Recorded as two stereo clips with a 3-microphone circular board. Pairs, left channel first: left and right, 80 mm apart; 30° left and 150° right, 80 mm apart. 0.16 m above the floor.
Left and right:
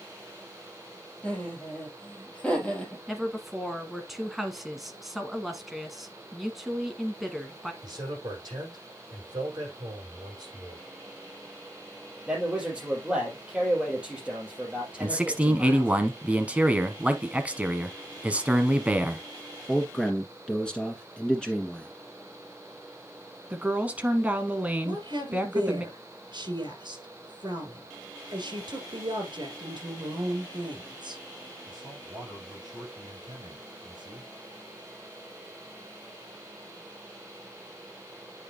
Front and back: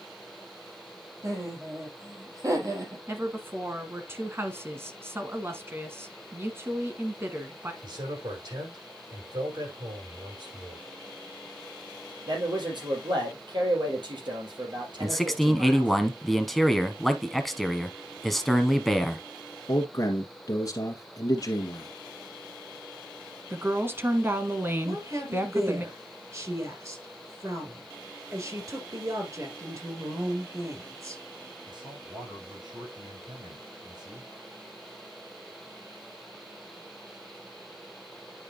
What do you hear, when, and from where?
1.2 s laughter: 165° left, 4 m
3.1 s a woman speaking: 175° right, 1.5 m
7.8 s a man speaking: 130° right, 7 m
12.3 s a man speaking: 165° right, 4.5 m
15.0 s a man speaking: 55° right, 1.0 m
19.7 s a man speaking: 15° left, 1.6 m
23.5 s a woman speaking: 140° right, 1.3 m
24.9 s a woman speaking: 105° right, 3 m
31.7 s a man speaking: 130° right, 8 m